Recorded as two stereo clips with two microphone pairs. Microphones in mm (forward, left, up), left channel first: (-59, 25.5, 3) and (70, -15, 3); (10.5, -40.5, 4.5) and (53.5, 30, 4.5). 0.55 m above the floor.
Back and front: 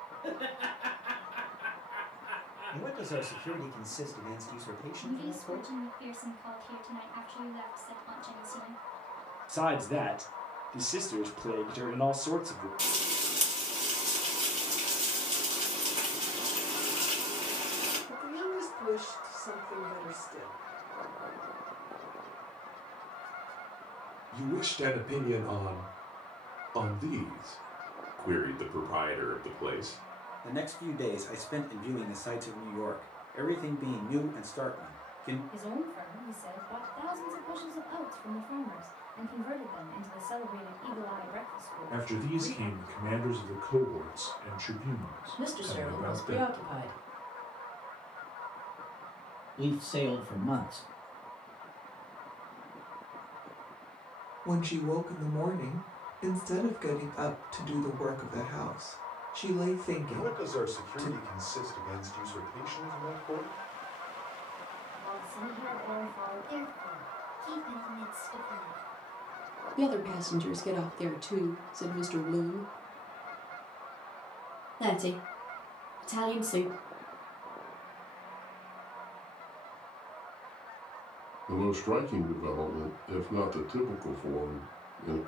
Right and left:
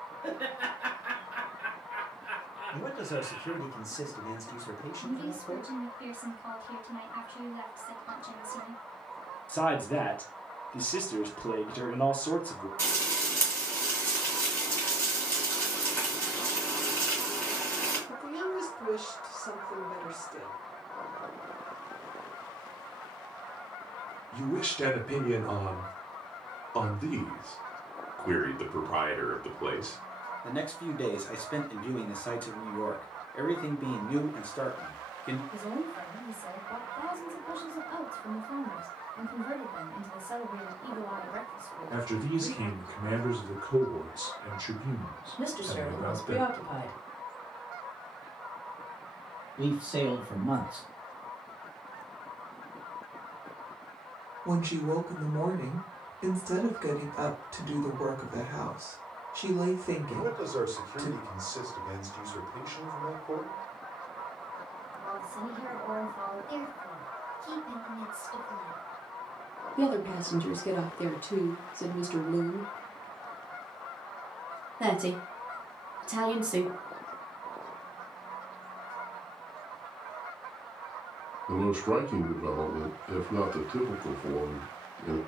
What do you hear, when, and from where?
0.2 s laughter: 10° right, 2.0 m; by 3.6 s straight behind, 0.9 m
2.7 s a man speaking: 145° right, 0.8 m
5.0 s a woman speaking: 15° right, 2 m
9.5 s a man speaking: 85° right, 0.7 m
12.8 s frying: 50° right, 2 m
18.1 s a woman speaking: 45° right, 1.1 m
24.3 s a man speaking: 50° right, 0.9 m
30.4 s a man speaking: 165° right, 0.7 m
35.5 s a woman speaking: 5° right, 1.8 m
41.9 s a man speaking: 40° left, 0.9 m
45.4 s a woman speaking: 65° right, 1.4 m
49.6 s a man speaking: 120° left, 1.4 m
54.5 s a woman speaking: 95° left, 1.4 m
60.1 s a man speaking: 95° left, 1.3 m
65.0 s a woman speaking: straight ahead, 1.6 m
66.5 s a woman speaking: 45° right, 1.7 m
69.8 s a woman speaking: 115° right, 0.6 m
74.8 s a woman speaking: 120° left, 0.8 m
81.5 s a man speaking: 10° right, 1.1 m